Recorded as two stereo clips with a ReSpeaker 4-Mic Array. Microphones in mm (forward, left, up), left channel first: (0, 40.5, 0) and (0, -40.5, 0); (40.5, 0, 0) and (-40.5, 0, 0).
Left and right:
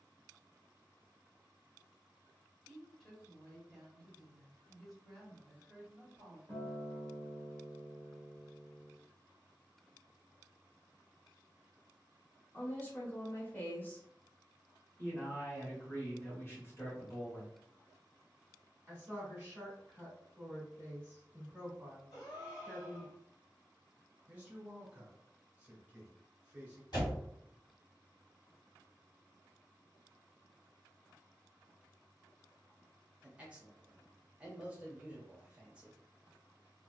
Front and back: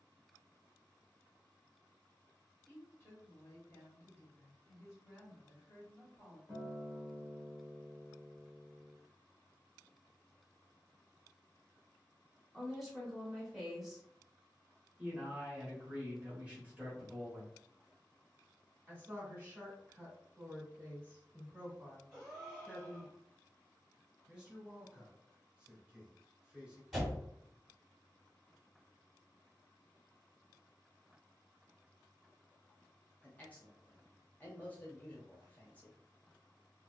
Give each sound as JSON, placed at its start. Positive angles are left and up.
{"t": 2.7, "sound": "a woman speaking", "azimuth_deg": 5, "distance_m": 1.2}
{"t": 6.5, "sound": "a guitar", "azimuth_deg": 35, "distance_m": 1.1}
{"t": 12.5, "sound": "a woman speaking", "azimuth_deg": 100, "distance_m": 1.0}
{"t": 15.0, "sound": "a man speaking", "azimuth_deg": 115, "distance_m": 1.1}
{"t": 18.9, "sound": "a woman speaking", "azimuth_deg": -145, "distance_m": 1.1}
{"t": 22.1, "sound": "a gasp", "azimuth_deg": 95, "distance_m": 1.9}
{"t": 24.3, "sound": "a man speaking", "azimuth_deg": -120, "distance_m": 1.2}
{"t": 26.9, "sound": "a door slam", "azimuth_deg": 90, "distance_m": 1.8}
{"t": 33.2, "sound": "a man speaking", "azimuth_deg": -40, "distance_m": 0.9}